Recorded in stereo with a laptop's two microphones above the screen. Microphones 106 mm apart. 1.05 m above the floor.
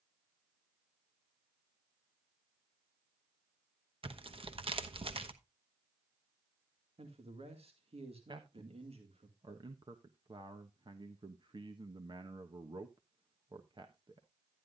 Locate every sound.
4.0 s tearing paper: 60° right (ahead or behind), 1.1 m
7.0 s a man speaking: 70° right (ahead or behind), 1.9 m
8.3 s a man speaking: 45° right (ahead or behind), 1.1 m